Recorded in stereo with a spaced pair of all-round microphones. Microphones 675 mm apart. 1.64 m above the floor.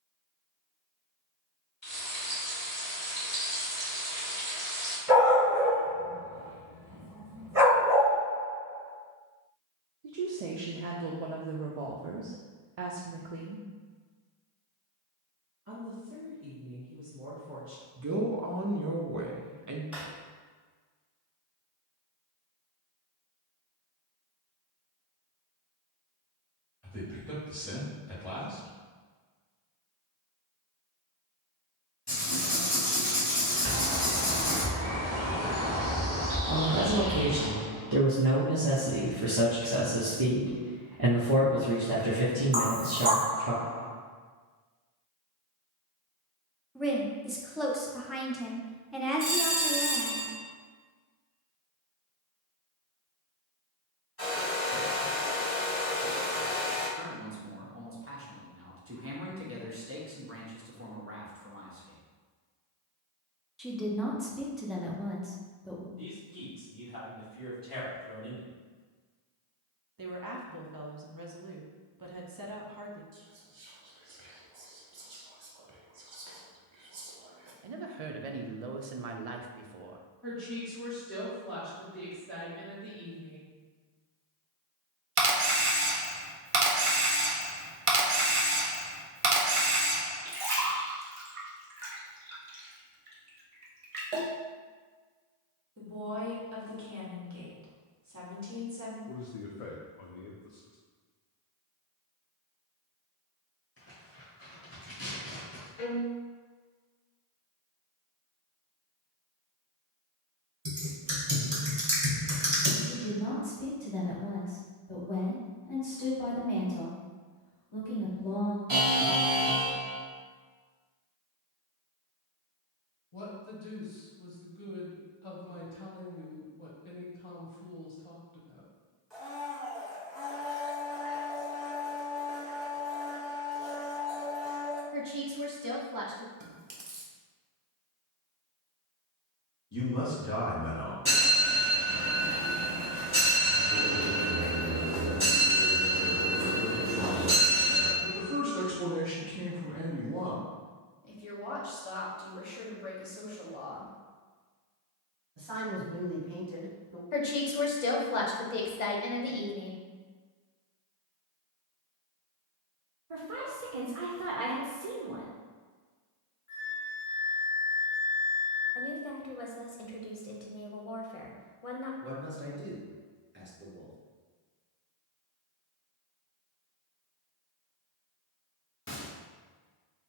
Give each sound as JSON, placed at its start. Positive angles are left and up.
{"t": 1.8, "sound": "frying", "side_deg": 25, "distance_m": 1.6}
{"t": 5.1, "sound": "a dog barking", "side_deg": -25, "distance_m": 1.9}
{"t": 10.0, "sound": "a woman speaking", "side_deg": -65, "distance_m": 0.6}
{"t": 15.7, "sound": "a woman speaking", "side_deg": -35, "distance_m": 1.6}
{"t": 18.0, "sound": "a man speaking", "side_deg": -30, "distance_m": 0.5}
{"t": 19.9, "sound": "a drawer", "side_deg": 0, "distance_m": 2.0}
{"t": 26.8, "sound": "a man speaking", "side_deg": 0, "distance_m": 2.0}
{"t": 32.1, "sound": "writing", "side_deg": 25, "distance_m": 1.4}
{"t": 33.6, "sound": "a bird", "side_deg": 5, "distance_m": 1.3}
{"t": 36.5, "sound": "a man speaking", "side_deg": -35, "distance_m": 0.6}
{"t": 42.5, "sound": "knocking", "side_deg": -45, "distance_m": 0.9}
{"t": 46.8, "sound": "a woman speaking", "side_deg": 0, "distance_m": 0.7}
{"t": 49.2, "sound": "a bell", "side_deg": -20, "distance_m": 0.8}
{"t": 54.2, "sound": "a hair dryer", "side_deg": 20, "distance_m": 1.7}
{"t": 57.0, "sound": "a man speaking", "side_deg": -20, "distance_m": 0.7}
{"t": 63.6, "sound": "a woman speaking", "side_deg": 0, "distance_m": 0.6}
{"t": 66.0, "sound": "a man speaking", "side_deg": -15, "distance_m": 1.9}
{"t": 70.0, "sound": "a woman speaking", "side_deg": -35, "distance_m": 0.5}
{"t": 73.1, "sound": "whispering", "side_deg": -45, "distance_m": 0.5}
{"t": 77.6, "sound": "a woman speaking", "side_deg": -65, "distance_m": 0.6}
{"t": 80.2, "sound": "a woman speaking", "side_deg": 5, "distance_m": 1.8}
{"t": 85.2, "sound": "a camera shutter", "side_deg": -50, "distance_m": 0.7}
{"t": 90.2, "sound": "a splash", "side_deg": -55, "distance_m": 0.8}
{"t": 95.8, "sound": "a woman speaking", "side_deg": -25, "distance_m": 0.9}
{"t": 99.1, "sound": "a man speaking", "side_deg": 65, "distance_m": 0.5}
{"t": 103.8, "sound": "tearing paper", "side_deg": 20, "distance_m": 1.2}
{"t": 105.8, "sound": "a violin", "side_deg": 65, "distance_m": 0.7}
{"t": 110.7, "sound": "typing on a keyboard", "side_deg": -40, "distance_m": 1.2}
{"t": 112.8, "sound": "a woman speaking", "side_deg": 45, "distance_m": 1.2}
{"t": 118.7, "sound": "a buzzer", "side_deg": -45, "distance_m": 1.2}
{"t": 123.1, "sound": "a woman speaking", "side_deg": 45, "distance_m": 1.1}
{"t": 129.1, "sound": "a blender", "side_deg": 0, "distance_m": 1.2}
{"t": 134.9, "sound": "a woman speaking", "side_deg": -30, "distance_m": 0.6}
{"t": 136.4, "sound": "chewing", "side_deg": -45, "distance_m": 0.7}
{"t": 139.7, "sound": "a man speaking", "side_deg": 25, "distance_m": 1.7}
{"t": 141.1, "sound": "a bell", "side_deg": -30, "distance_m": 1.8}
{"t": 148.0, "sound": "a woman speaking", "side_deg": -30, "distance_m": 1.7}
{"t": 151.0, "sound": "a woman speaking", "side_deg": 45, "distance_m": 1.0}
{"t": 155.4, "sound": "a man speaking", "side_deg": -40, "distance_m": 1.2}
{"t": 157.1, "sound": "a woman speaking", "side_deg": 90, "distance_m": 0.8}
{"t": 163.1, "sound": "a woman speaking", "side_deg": -55, "distance_m": 0.7}
{"t": 166.5, "sound": "a flute", "side_deg": -25, "distance_m": 1.1}
{"t": 168.8, "sound": "a woman speaking", "side_deg": 55, "distance_m": 0.7}
{"t": 172.0, "sound": "a man speaking", "side_deg": -15, "distance_m": 1.0}
{"t": 178.9, "sound": "a gunshot", "side_deg": 20, "distance_m": 0.6}